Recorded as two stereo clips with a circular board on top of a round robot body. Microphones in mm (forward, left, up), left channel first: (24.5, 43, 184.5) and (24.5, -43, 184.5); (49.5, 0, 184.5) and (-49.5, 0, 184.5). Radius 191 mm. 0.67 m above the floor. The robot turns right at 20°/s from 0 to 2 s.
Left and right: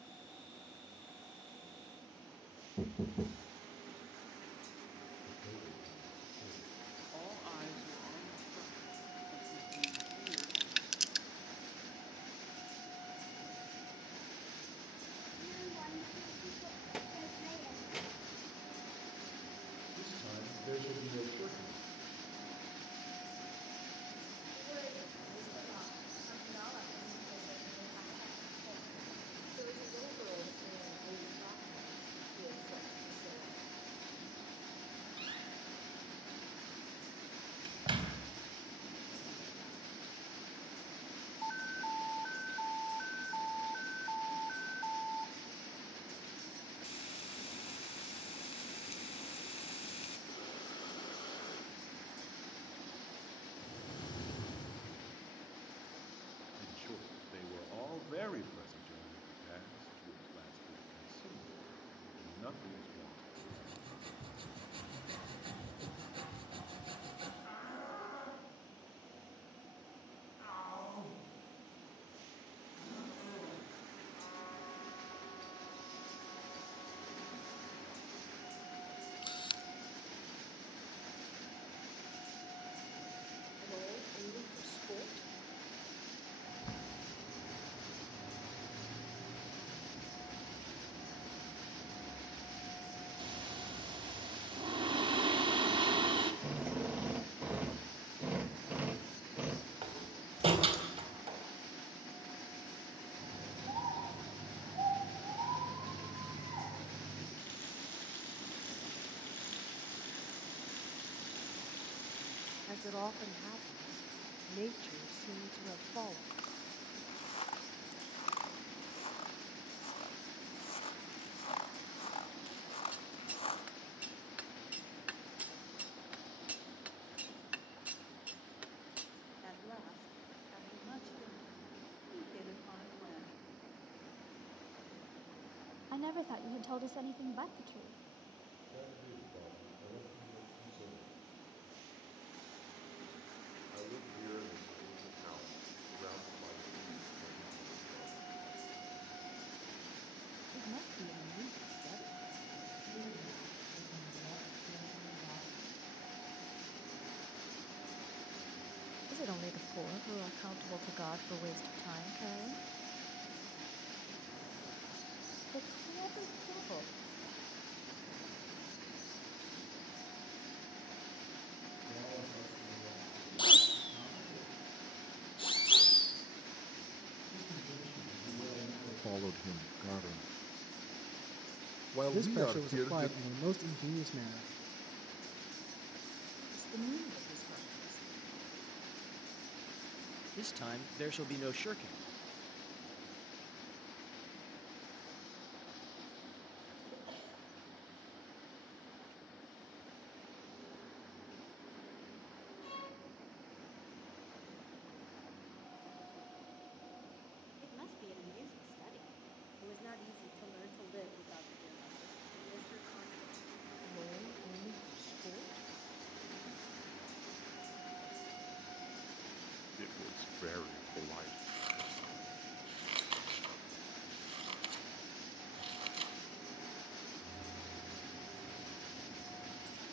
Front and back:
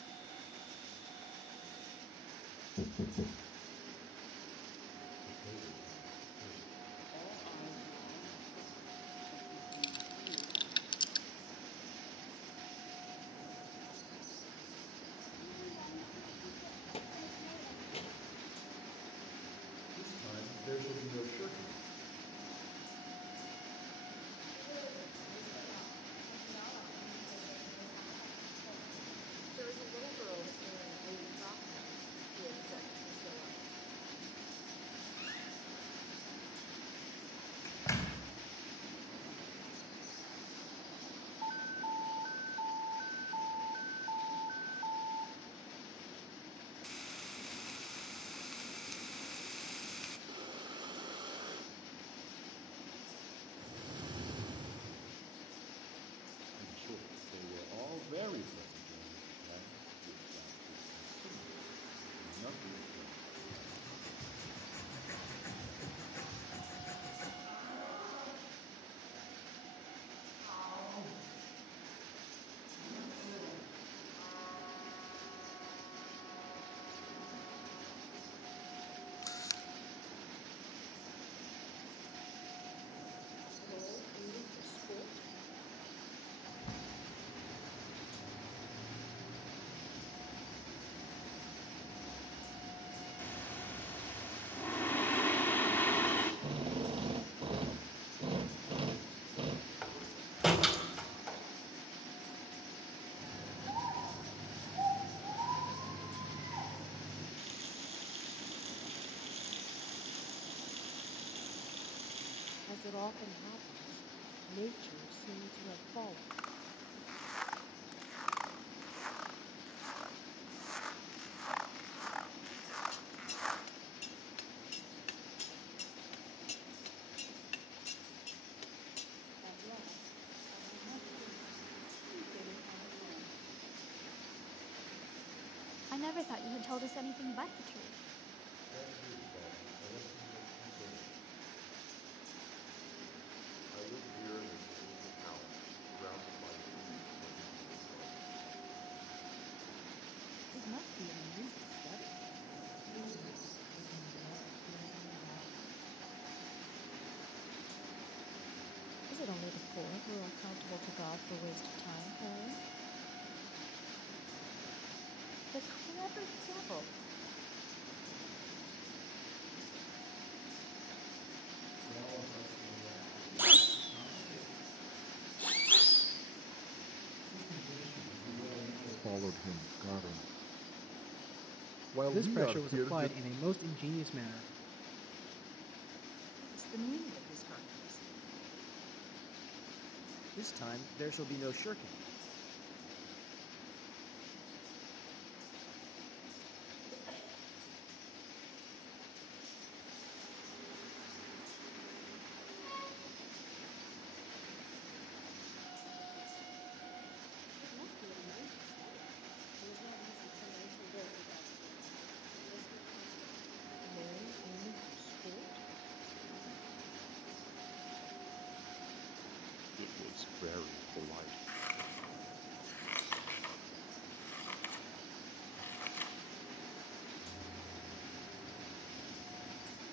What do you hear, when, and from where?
2.8 s knocking: 5° left, 0.5 m
5.3 s a man speaking: 70° left, 3.5 m
7.1 s a woman speaking: 5° right, 1.6 m
9.7 s a crack: 5° right, 1.1 m
15.3 s a child speaking: 5° right, 0.9 m
20.0 s a man speaking: 60° right, 4 m
24.6 s a woman speaking: 35° right, 6.5 m
29.6 s a woman speaking: 100° right, 3.5 m
35.2 s a door slam: 60° right, 4.5 m
41.4 s an alarm: 165° left, 1.7 m
46.8 s frying: 90° left, 2.0 m
50.3 s breathing: 130° left, 0.9 m
56.6 s a man speaking: 170° left, 2.5 m
63.4 s sawing: 65° right, 4 m
67.4 s a shout: 150° left, 8.5 m
74.2 s a trumpet: 55° left, 5.5 m
79.2 s a camera shutter: 60° left, 1.3 m
83.6 s a woman speaking: 5° left, 3 m
86.5 s a bird: 45° left, 3.5 m
93.2 s breathing: 70° right, 3 m
96.4 s a drill: 160° right, 1.0 m
99.8 s a door slam: 95° right, 4.5 m
103.2 s a scream: 120° right, 4.5 m
107.4 s a running tap: 160° left, 7.5 m
112.7 s a woman speaking: 10° right, 1.2 m
116.3 s a zipper: 85° left, 0.9 m
122.9 s scissors: 15° right, 0.6 m
129.4 s a woman speaking: 175° left, 3 m
135.9 s a woman speaking: 90° right, 1.2 m
138.7 s a man speaking: 90° right, 4 m
143.7 s a man speaking: 55° right, 2.5 m
150.5 s a woman speaking: 120° right, 1.1 m
152.8 s a woman speaking: 20° left, 4.5 m
159.1 s a woman speaking: 25° right, 0.8 m
165.5 s a woman speaking: 80° left, 1.6 m
171.9 s a man speaking: 95° right, 9.5 m
173.4 s a siren: 110° left, 2.5 m; by 176.1 s 70° left, 4 m
177.3 s a man speaking: 175° right, 9.5 m
179.0 s a man speaking: 170° left, 0.6 m
182.1 s a man speaking: 105° right, 0.8 m
186.4 s a woman speaking: 80° right, 1.8 m
190.4 s a man speaking: 5° left, 0.8 m
196.9 s a sneeze: 75° right, 4 m
202.6 s a violin: 80° left, 1.7 m
207.6 s a woman speaking: 175° left, 2.5 m
209.6 s a woman speaking: 15° left, 2 m
213.8 s a woman speaking: 175° right, 2.0 m
219.8 s a man speaking: 160° left, 1.0 m
221.5 s scissors: 70° right, 1.7 m
227.2 s keys jangling: 40° right, 2 m